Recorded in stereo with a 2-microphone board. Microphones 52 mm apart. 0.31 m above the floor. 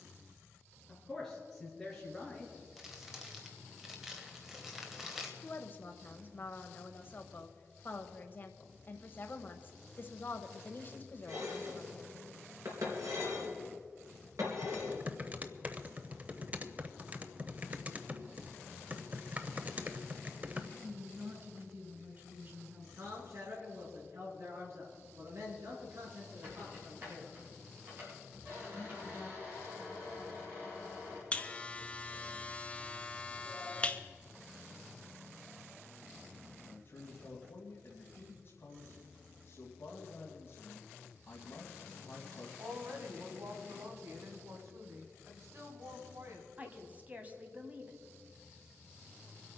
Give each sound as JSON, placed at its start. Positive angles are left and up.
{"t": 0.9, "sound": "a man speaking", "side_deg": 5, "distance_m": 4.5}
{"t": 2.8, "sound": "crumpling", "side_deg": -10, "distance_m": 1.8}
{"t": 5.4, "sound": "a woman speaking", "side_deg": 35, "distance_m": 1.1}
{"t": 11.3, "sound": "dishes clattering", "side_deg": -80, "distance_m": 4.0}
{"t": 14.6, "sound": "typing on a keyboard", "side_deg": -30, "distance_m": 0.8}
{"t": 20.8, "sound": "a woman speaking", "side_deg": -45, "distance_m": 3.5}
{"t": 23.0, "sound": "a man speaking", "side_deg": -60, "distance_m": 5.5}
{"t": 26.4, "sound": "a squeak", "side_deg": -40, "distance_m": 7.5}
{"t": 31.3, "sound": "a buzzer", "side_deg": 25, "distance_m": 0.9}
{"t": 36.6, "sound": "a man speaking", "side_deg": 45, "distance_m": 2.0}
{"t": 42.6, "sound": "a woman speaking", "side_deg": -60, "distance_m": 2.5}
{"t": 46.6, "sound": "a woman speaking", "side_deg": -30, "distance_m": 1.8}